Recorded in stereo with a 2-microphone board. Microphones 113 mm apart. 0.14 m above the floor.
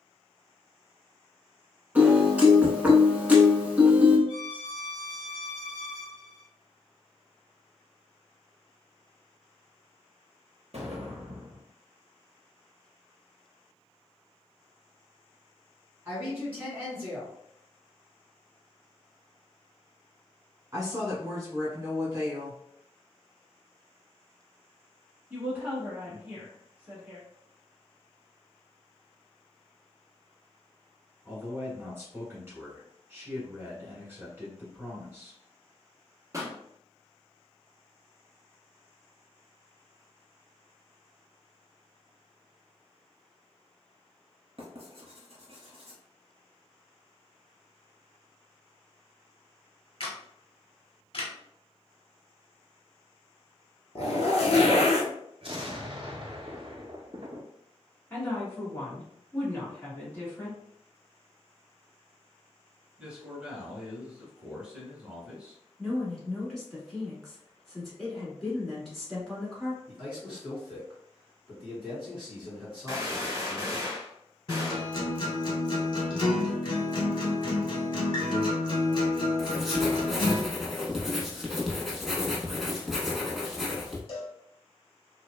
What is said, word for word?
I read you ten and zero. I saw that words were of no avail. You will tell her I am here, said Hare. Although I had not spoken to her, she had read and accepted the promise. And I, for one, would not have it different. Miss Orval is, of course, in his office. No one had noticed the phoenix, since it had bidden them to step on the carpet. The ice was still thick, but the advancing season had softened.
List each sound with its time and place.
1.9 s a piano: 15° right (ahead or behind), 0.6 m
4.3 s a violin: 35° left (ahead or behind), 1.4 m
10.7 s an explosion: 70° right (ahead or behind), 0.7 m
16.1 s a woman speaking: 15° right (ahead or behind), 1.9 m
20.7 s a woman speaking: 30° right (ahead or behind), 1.5 m
25.3 s a woman speaking: 15° right (ahead or behind), 1.3 m
31.2 s a man speaking: 20° right (ahead or behind), 1.1 m
36.3 s a pop: 30° right (ahead or behind), 0.7 m
44.6 s writing: 50° right (ahead or behind), 1.0 m
50.0 s a camera shutter: 55° left (ahead or behind), 0.8 m
54.0 s a zipper: 60° left (ahead or behind), 0.7 m
55.4 s an explosion: 50° right (ahead or behind), 0.5 m
58.1 s a woman speaking: 15° left (ahead or behind), 1.6 m
63.0 s a man speaking: 10° right (ahead or behind), 1.1 m
65.8 s a woman speaking: centre (ahead or behind), 1.3 m
69.9 s a man speaking: 10° right (ahead or behind), 1.9 m
72.9 s a gunshot: 30° right (ahead or behind), 1.0 m
74.5 s a guitar: 45° left (ahead or behind), 1.1 m
79.4 s writing: centre (ahead or behind), 0.7 m
84.1 s a cowbell: 55° left (ahead or behind), 0.7 m